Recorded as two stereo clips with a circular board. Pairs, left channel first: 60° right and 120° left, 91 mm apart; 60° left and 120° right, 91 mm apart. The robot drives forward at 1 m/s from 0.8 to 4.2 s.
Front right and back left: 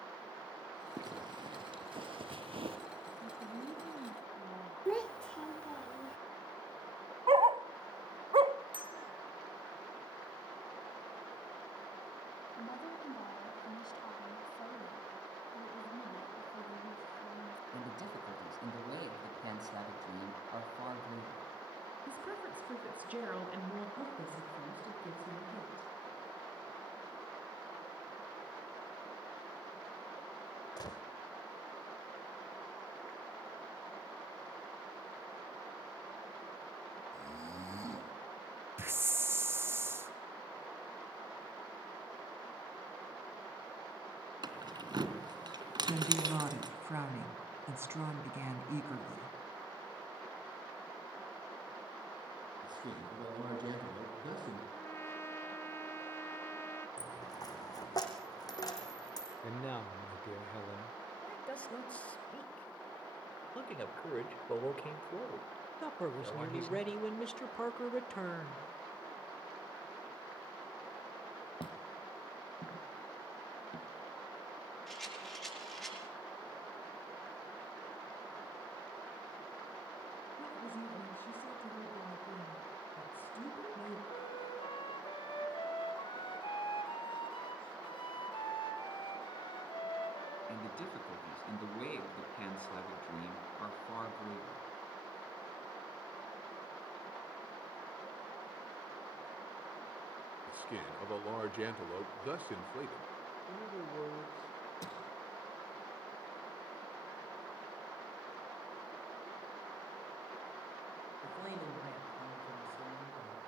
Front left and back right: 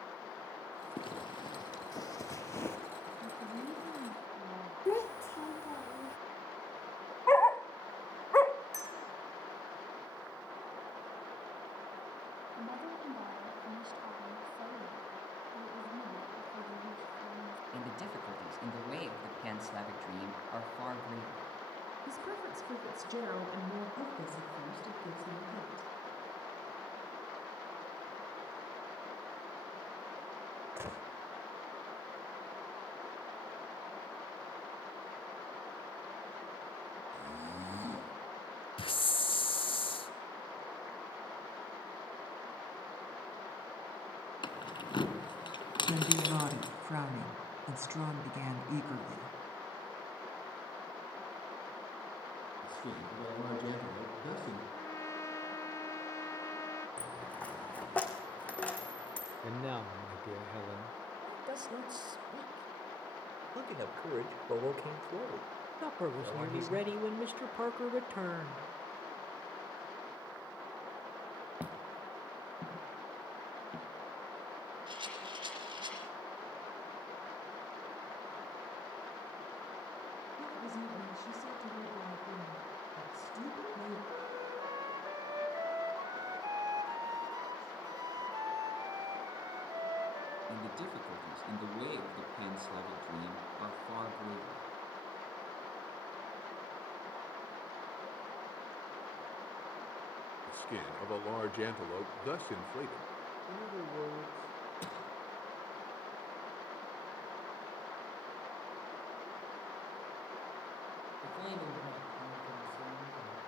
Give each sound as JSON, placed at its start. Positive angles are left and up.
{"t": 1.0, "sound": "a zipper", "azimuth_deg": 80, "distance_m": 2.5}
{"t": 3.2, "sound": "a woman speaking", "azimuth_deg": 165, "distance_m": 3.0}
{"t": 4.8, "sound": "a child speaking", "azimuth_deg": 15, "distance_m": 0.6}
{"t": 7.3, "sound": "a dog barking", "azimuth_deg": 125, "distance_m": 0.8}
{"t": 8.7, "sound": "a bell", "azimuth_deg": -70, "distance_m": 3.5}
{"t": 12.6, "sound": "a woman speaking", "azimuth_deg": -95, "distance_m": 3.5}
{"t": 17.7, "sound": "a man speaking", "azimuth_deg": 155, "distance_m": 3.0}
{"t": 22.1, "sound": "a woman speaking", "azimuth_deg": -165, "distance_m": 5.0}
{"t": 24.0, "sound": "a woman speaking", "azimuth_deg": 50, "distance_m": 8.5}
{"t": 30.8, "sound": "a gunshot", "azimuth_deg": -70, "distance_m": 1.2}
{"t": 37.1, "sound": "snoring", "azimuth_deg": 175, "distance_m": 3.0}
{"t": 38.8, "sound": "a hiss", "azimuth_deg": 55, "distance_m": 1.3}
{"t": 44.4, "sound": "keys jangling", "azimuth_deg": 85, "distance_m": 3.0}
{"t": 45.9, "sound": "a woman speaking", "azimuth_deg": 180, "distance_m": 3.0}
{"t": 52.6, "sound": "a man speaking", "azimuth_deg": 90, "distance_m": 6.0}
{"t": 54.7, "sound": "a trumpet", "azimuth_deg": 0, "distance_m": 1.5}
{"t": 57.0, "sound": "a dropped coin", "azimuth_deg": -15, "distance_m": 4.0}
{"t": 59.4, "sound": "a man speaking", "azimuth_deg": -90, "distance_m": 0.8}
{"t": 61.2, "sound": "a woman speaking", "azimuth_deg": -135, "distance_m": 2.5}
{"t": 63.5, "sound": "a man speaking", "azimuth_deg": -125, "distance_m": 1.5}
{"t": 65.8, "sound": "a man speaking", "azimuth_deg": -130, "distance_m": 0.9}
{"t": 71.6, "sound": "footsteps", "azimuth_deg": -50, "distance_m": 2.0}
{"t": 74.9, "sound": "a rattle", "azimuth_deg": -145, "distance_m": 9.0}
{"t": 80.4, "sound": "a woman speaking", "azimuth_deg": 10, "distance_m": 5.5}
{"t": 84.1, "sound": "a flute", "azimuth_deg": -80, "distance_m": 4.0}
{"t": 90.5, "sound": "a man speaking", "azimuth_deg": -135, "distance_m": 3.5}
{"t": 100.5, "sound": "a man speaking", "azimuth_deg": 90, "distance_m": 0.8}
{"t": 103.5, "sound": "a man speaking", "azimuth_deg": -165, "distance_m": 1.4}
{"t": 104.8, "sound": "a microwave", "azimuth_deg": -5, "distance_m": 6.0}
{"t": 111.2, "sound": "a man speaking", "azimuth_deg": 60, "distance_m": 7.5}